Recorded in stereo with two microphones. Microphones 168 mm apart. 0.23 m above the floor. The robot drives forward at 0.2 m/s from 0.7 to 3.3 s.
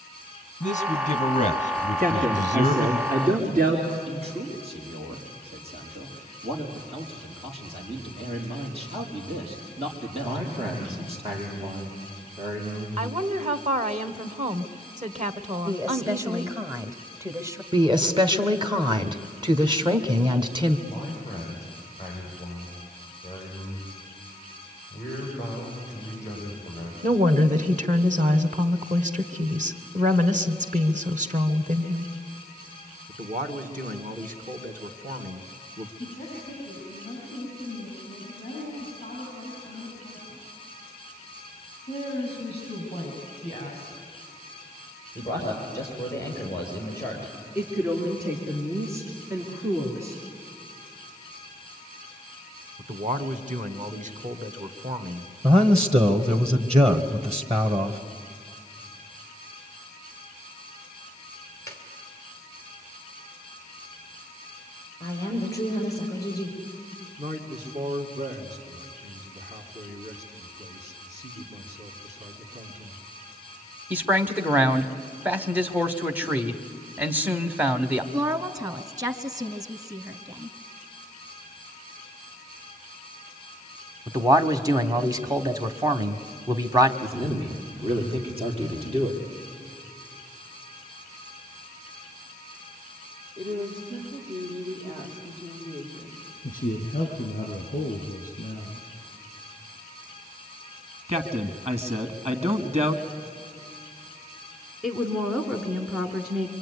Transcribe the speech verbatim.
This would give a rest, which was Captain, I said, deserving. I don't doubt. Truly, signor, said Sancho, one of the county concoctions I mean to bear in mind shall be this, not to melt My in friends, haste. I replied, very moved. I wonder how far I am from home, said Capitola, Be especially uneasily. kind to the sh- Be especially kind to the shrinking and timid. My friends, I replied, very moved. We're bound to each other forever. No wonder that he turned his eyes upon the cloister keys, reminiscence being so strong within him. The water was doing, all these coal beds were forming. Were... He just stated that one of his seniors was ready to start work on the project. Where is Mister White? He asked. He brought up just where the anchor was in the chart. It could only take the meanest and cruelest. What the water was doing, all these coal beds were forming. Behind the stove there was a jug with the spout off. I am the true Hamasakajiji. Night was far advanced when I came to the halfway resting place and seated myself beside the fountain. He sprang to the ground, fastened his horse to a tree, and soon found the... Laura will tell us just as soon as we see her again. What the water was doing, all these coal beds were forming, will be brought... He's an enemy. I really think it's our duty to do it. It is a simple duty we ask of your Maker. If she had helped him out of the hole just now. Captain, I said, I don't doubt... It would moreover be improper to make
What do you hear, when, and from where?
0.6 s a man speaking: 45° left (ahead or behind), 1.3 m
2.0 s a man speaking: 60° right (ahead or behind), 3 m; by 3.8 s 55° right (ahead or behind), 3 m
4.1 s a man speaking: 35° right (ahead or behind), 5.5 m
10.2 s a man speaking: 30° right (ahead or behind), 7.5 m
13.0 s a woman speaking: 45° right (ahead or behind), 1.3 m
15.7 s a woman speaking: 15° right (ahead or behind), 1.1 m
17.7 s a woman speaking: 30° right (ahead or behind), 1.3 m
20.9 s a man speaking: 20° left (ahead or behind), 9.5 m
27.0 s a woman speaking: 50° right (ahead or behind), 1.4 m
33.1 s a man speaking: 55° right (ahead or behind), 2 m
36.0 s a woman speaking: 35° left (ahead or behind), 9 m
41.9 s a woman speaking: 35° left (ahead or behind), 9 m
45.1 s a man speaking: 20° left (ahead or behind), 6 m
47.5 s a woman speaking: 15° right (ahead or behind), 3 m
52.8 s a man speaking: 50° right (ahead or behind), 1.4 m
55.4 s a man speaking: 40° right (ahead or behind), 1.3 m
61.7 s a squeak: 20° left (ahead or behind), 3 m
65.0 s a woman speaking: 20° left (ahead or behind), 6 m
67.2 s a man speaking: 45° right (ahead or behind), 3 m
73.9 s a man speaking: 10° right (ahead or behind), 1.3 m
78.1 s a woman speaking: 20° right (ahead or behind), 1.2 m
84.1 s a man speaking: 20° right (ahead or behind), 1.2 m
87.0 s a man speaking: 30° right (ahead or behind), 4.5 m
93.4 s a woman speaking: 30° right (ahead or behind), 6.5 m
96.4 s a man speaking: 55° left (ahead or behind), 4.5 m
101.1 s a man speaking: 45° right (ahead or behind), 1.8 m
104.8 s a woman speaking: centre (ahead or behind), 2.5 m